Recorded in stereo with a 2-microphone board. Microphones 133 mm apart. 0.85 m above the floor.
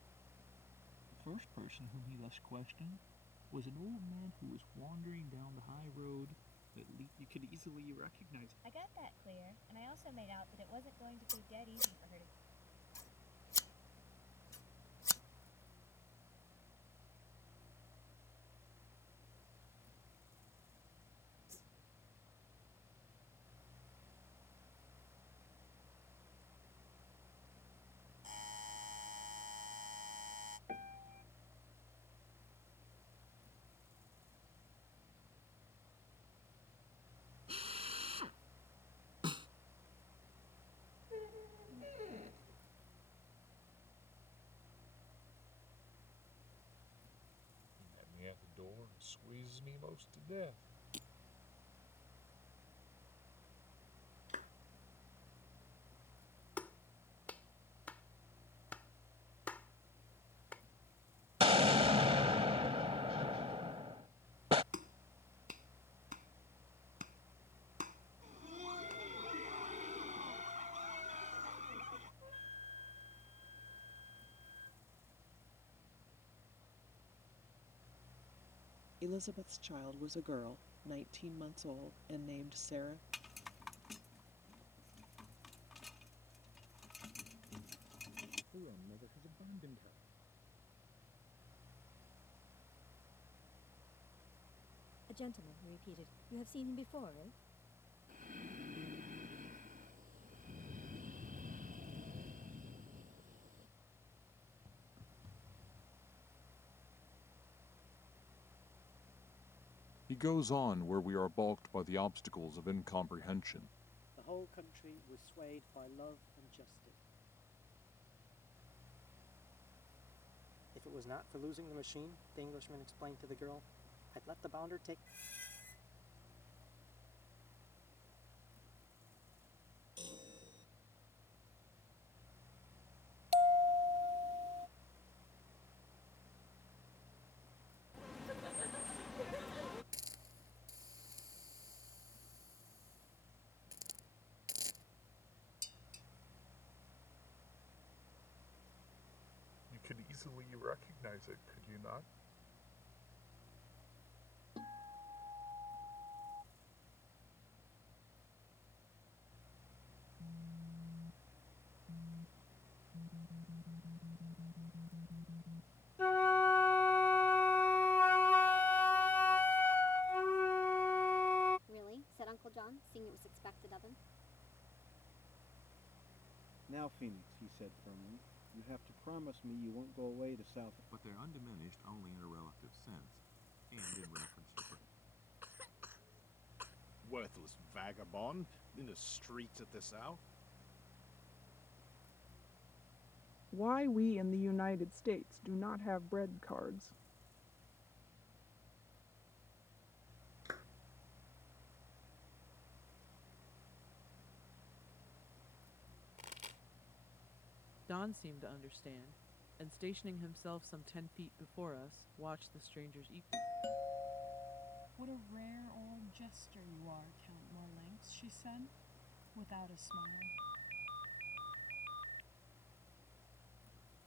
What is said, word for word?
The first person whom he thus questioned was an old man who was wandering down the high road that you could easily recognize. I got that clear, and I also made out that it wasn't going to be dead easy for her to... at the door and squeezes me most to death. Elizabeth's child was a girl, nineteen months old, and named Sarah. Her own mother has abandoned her. A gentleman, he repeated. You have seen him before, eh? He goes on where we are balked by the obstacles of incomprehension. The whole country was swayed by love and justice. If it was not for losing the machine, the Englishman explained to the girl, I'd let the bounder take... You could easily recognize it, could you not? Really? Said Uncle John, seeing it was expected of him. Now, Phoenix, he said firmly, you have to promise me you won't go away to South... But they're undiminished only in a relative sense, and in reference to... Worthless vagabond in the streets at the South. Why we in the United States do not have bread cards. Don seemed to understand, and stationing himself some ten feet before us, watched the strangers eat. What a rare old jester you are, Count Marlanx, she said, without a smile.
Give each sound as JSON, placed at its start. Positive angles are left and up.
{"t": 1.1, "sound": "a man speaking", "side_deg": -55}
{"t": 7.2, "sound": "a man speaking", "side_deg": -65}
{"t": 8.6, "sound": "a woman speaking", "side_deg": -65}
{"t": 11.3, "sound": "scissors", "side_deg": 25}
{"t": 21.5, "sound": "a whoosh", "side_deg": -20}
{"t": 28.2, "sound": "a buzzer", "side_deg": -80}
{"t": 30.7, "sound": "a piano", "side_deg": -85}
{"t": 37.5, "sound": "a drill", "side_deg": -50}
{"t": 39.2, "sound": "a snare drum", "side_deg": -40}
{"t": 41.1, "sound": "a squeak", "side_deg": -60}
{"t": 47.8, "sound": "a man speaking", "side_deg": -55}
{"t": 50.9, "sound": "breaking glass", "side_deg": -85}
{"t": 54.3, "sound": "a clap", "side_deg": -70}
{"t": 56.6, "sound": "a clap", "side_deg": 10}
{"t": 61.4, "sound": "an explosion", "side_deg": -45}
{"t": 64.7, "sound": "a clap", "side_deg": -80}
{"t": 68.2, "sound": "laughter", "side_deg": -65}
{"t": 72.2, "sound": "a flute", "side_deg": -55}
{"t": 79.0, "sound": "a woman speaking", "side_deg": -60}
{"t": 83.1, "sound": "a rattle", "side_deg": 0}
{"t": 88.5, "sound": "a man speaking", "side_deg": -65}
{"t": 95.1, "sound": "a woman speaking", "side_deg": 40}
{"t": 98.1, "sound": "breathing", "side_deg": -90}
{"t": 104.7, "sound": "footsteps", "side_deg": -40}
{"t": 110.1, "sound": "a man speaking", "side_deg": 25}
{"t": 114.2, "sound": "a man speaking", "side_deg": 70}
{"t": 120.8, "sound": "a man speaking", "side_deg": -30}
{"t": 125.1, "sound": "a squeak", "side_deg": 15}
{"t": 130.0, "sound": "a chime", "side_deg": -35}
{"t": 133.3, "sound": "a bell", "side_deg": -55}
{"t": 137.9, "sound": "laughter", "side_deg": 0}
{"t": 139.9, "sound": "a hiss", "side_deg": -30}
{"t": 145.6, "sound": "dishes clattering", "side_deg": -75}
{"t": 149.7, "sound": "a man speaking", "side_deg": -20}
{"t": 154.6, "sound": "a guitar", "side_deg": -40}
{"t": 160.0, "sound": "a phone buzzing", "side_deg": -80}
{"t": 166.0, "sound": "a flute", "side_deg": 15}
{"t": 171.7, "sound": "a woman speaking", "side_deg": 40}
{"t": 176.7, "sound": "a man speaking", "side_deg": -60}
{"t": 180.9, "sound": "a man speaking", "side_deg": -25}
{"t": 183.8, "sound": "a cough", "side_deg": -15}
{"t": 187.0, "sound": "a man speaking", "side_deg": 10}
{"t": 193.5, "sound": "a woman speaking", "side_deg": 15}
{"t": 200.4, "sound": "a clap", "side_deg": -25}
{"t": 206.2, "sound": "a pop", "side_deg": -75}
{"t": 207.9, "sound": "a woman speaking", "side_deg": -15}
{"t": 213.3, "sound": "a doorbell", "side_deg": 20}
{"t": 215.0, "sound": "a woman speaking", "side_deg": -85}
{"t": 219.9, "sound": "a ringtone", "side_deg": 50}